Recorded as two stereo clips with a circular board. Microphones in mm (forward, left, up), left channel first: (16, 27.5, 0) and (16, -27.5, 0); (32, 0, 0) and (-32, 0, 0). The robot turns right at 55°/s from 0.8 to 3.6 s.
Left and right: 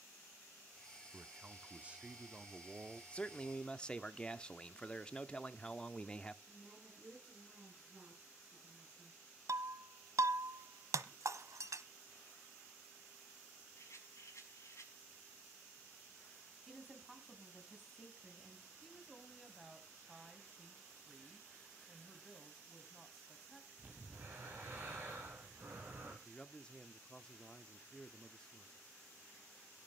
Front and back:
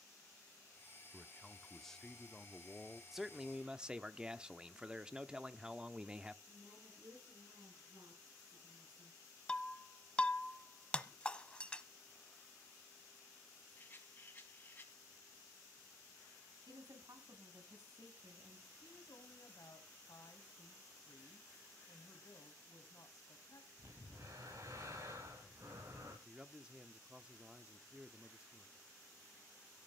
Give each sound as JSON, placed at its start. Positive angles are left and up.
{"t": 1.1, "sound": "a man speaking", "azimuth_deg": -115, "distance_m": 0.7}
{"t": 3.1, "sound": "a man speaking", "azimuth_deg": 95, "distance_m": 0.7}
{"t": 6.5, "sound": "a woman speaking", "azimuth_deg": -160, "distance_m": 8.0}
{"t": 9.5, "sound": "breaking glass", "azimuth_deg": -75, "distance_m": 1.1}
{"t": 13.8, "sound": "a rattle", "azimuth_deg": 60, "distance_m": 5.0}
{"t": 16.7, "sound": "a woman speaking", "azimuth_deg": 175, "distance_m": 4.0}
{"t": 18.8, "sound": "a woman speaking", "azimuth_deg": 0, "distance_m": 4.0}
{"t": 23.8, "sound": "breathing", "azimuth_deg": -140, "distance_m": 9.0}
{"t": 26.2, "sound": "a man speaking", "azimuth_deg": 130, "distance_m": 0.8}